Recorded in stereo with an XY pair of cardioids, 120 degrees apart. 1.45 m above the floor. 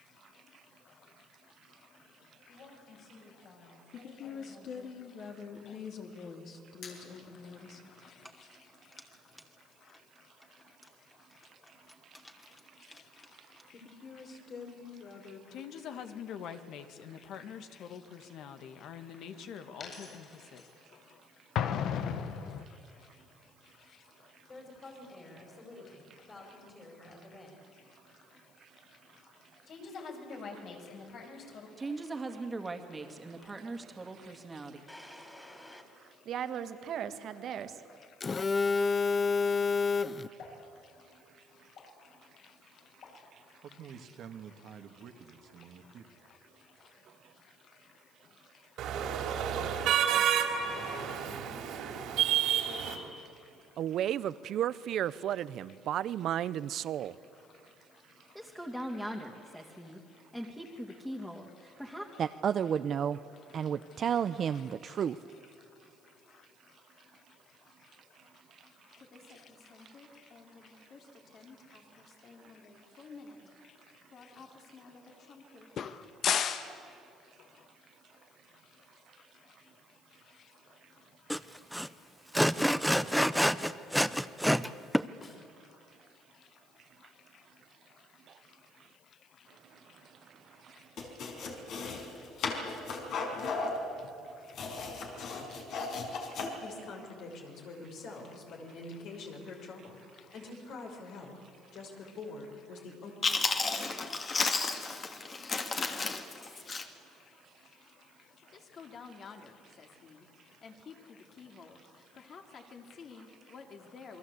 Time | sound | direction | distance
2.5 | a woman speaking | 55° left | 7.5 m
3.9 | a woman speaking | 60° left | 3.5 m
6.8 | a squeak | 55° left | 6.5 m
8.2 | keys jangling | 10° left | 2.5 m
13.7 | a woman speaking | 45° left | 4.5 m
15.5 | a woman speaking | 65° left | 2.0 m
19.8 | a dropped coin | 45° left | 8.5 m
21.6 | an explosion | 65° left | 1.4 m
24.5 | a woman speaking | 25° left | 5 m
29.7 | a woman speaking | 55° left | 7 m
31.8 | a woman speaking | 20° right | 2.5 m
34.9 | a drawer | 10° left | 3.5 m
36.2 | a woman speaking | 55° right | 1.8 m
38.2 | a phone buzzing | 30° left | 0.6 m
40.4 | a pop | 60° left | 9.5 m
43.6 | a man speaking | 55° right | 1.9 m
48.8 | a car horn | 70° right | 3 m
53.8 | a woman speaking | 60° right | 0.8 m
58.4 | a woman speaking | 5° left | 2.5 m
62.2 | a woman speaking | 45° right | 0.6 m
69.0 | a woman speaking | 45° left | 4 m
75.8 | a crack | 55° left | 1.2 m
81.3 | sawing | straight ahead | 0.7 m
85.2 | a snare drum | 35° left | 5 m
91.0 | chopping | 60° left | 4.5 m
96.6 | a woman speaking | 65° left | 5.5 m
103.2 | chewing | 30° left | 2.5 m
108.4 | a woman speaking | 45° left | 3 m